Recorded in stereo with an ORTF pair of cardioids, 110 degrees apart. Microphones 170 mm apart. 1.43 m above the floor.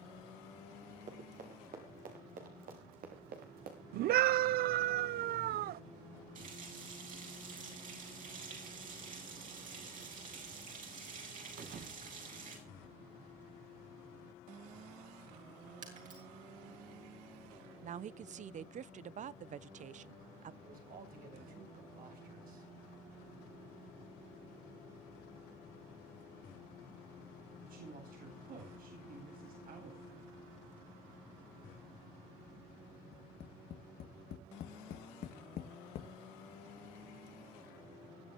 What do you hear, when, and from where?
1.1 s running footsteps: 50° right, 7.5 m; by 3.8 s 65° right, 5.5 m
3.9 s a scream: 65° right, 0.6 m
6.3 s a running tap: 50° right, 10 m
11.6 s a thud: 65° right, 3.5 m
15.8 s breaking glass: 50° right, 8.5 m
17.8 s a woman speaking: 45° right, 0.7 m
20.6 s a man speaking: 60° right, 8.5 m
27.6 s a woman speaking: 60° right, 10 m
33.1 s tapping: 65° left, 2 m